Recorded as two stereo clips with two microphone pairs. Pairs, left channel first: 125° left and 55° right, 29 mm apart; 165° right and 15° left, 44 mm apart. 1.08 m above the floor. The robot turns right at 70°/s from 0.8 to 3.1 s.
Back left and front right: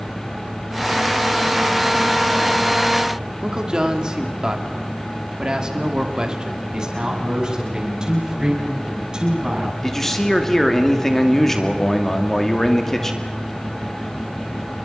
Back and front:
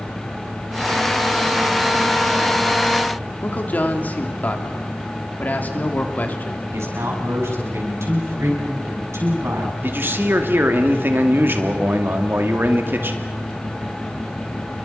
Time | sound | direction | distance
3.4 | a man speaking | 115° right | 3 m
6.7 | a man speaking | 15° left | 8 m
9.8 | a man speaking | 50° left | 2.5 m